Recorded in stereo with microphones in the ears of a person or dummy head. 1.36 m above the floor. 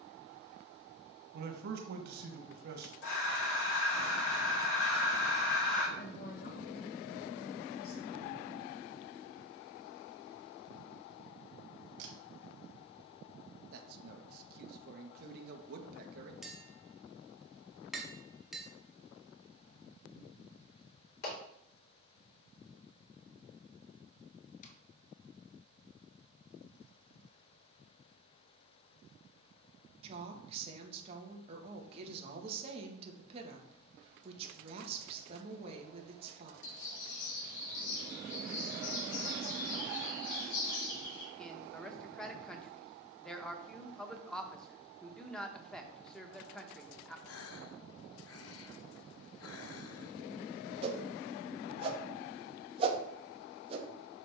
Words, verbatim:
When I first went to see the professor, that's no excuse for including a woodpecker in chalk, sandstone, or oak, it is all the same to the pitta, which rasps them away with its spines. In aristocratic countries, there are few public officers who do not affect to serve their country without.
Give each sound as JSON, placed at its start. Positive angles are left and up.
{"t": 1.3, "sound": "a man speaking", "side_deg": -60, "distance_m": 1.2}
{"t": 3.0, "sound": "breathing", "side_deg": 55, "distance_m": 2.5}
{"t": 6.0, "sound": "a woman speaking", "side_deg": 55, "distance_m": 1.4}
{"t": 12.0, "sound": "a camera shutter", "side_deg": -65, "distance_m": 1.9}
{"t": 13.7, "sound": "a man speaking", "side_deg": -55, "distance_m": 1.4}
{"t": 16.4, "sound": "tapping", "side_deg": 0, "distance_m": 1.7}
{"t": 21.2, "sound": "a clap", "side_deg": 70, "distance_m": 3.0}
{"t": 24.6, "sound": "tapping", "side_deg": 45, "distance_m": 1.2}
{"t": 30.0, "sound": "a woman speaking", "side_deg": -35, "distance_m": 1.6}
{"t": 36.6, "sound": "a bird", "side_deg": 70, "distance_m": 4.5}
{"t": 41.4, "sound": "a man speaking", "side_deg": 0, "distance_m": 1.1}
{"t": 47.3, "sound": "a gasp", "side_deg": 80, "distance_m": 0.6}
{"t": 50.8, "sound": "a whoosh", "side_deg": -30, "distance_m": 1.1}